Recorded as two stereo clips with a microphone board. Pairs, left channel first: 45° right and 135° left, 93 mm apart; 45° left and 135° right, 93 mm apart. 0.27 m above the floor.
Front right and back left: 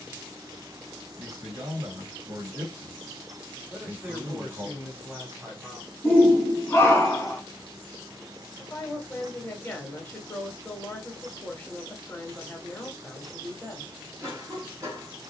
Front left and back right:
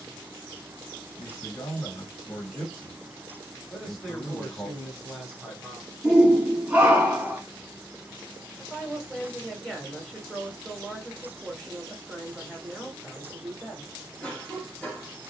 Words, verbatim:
Uganda or Gibson. Let us therefore assume this last hypothesis. If I was landing again, I should grow a still larger proportion of the kinds I have now found to do best.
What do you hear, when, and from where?
1.2 s a man speaking: 100° left, 1.6 m
3.7 s a man speaking: 120° left, 1.1 m
6.0 s a shout: 65° right, 1.3 m
8.6 s a woman speaking: 30° right, 0.9 m
14.2 s a cough: 115° left, 1.4 m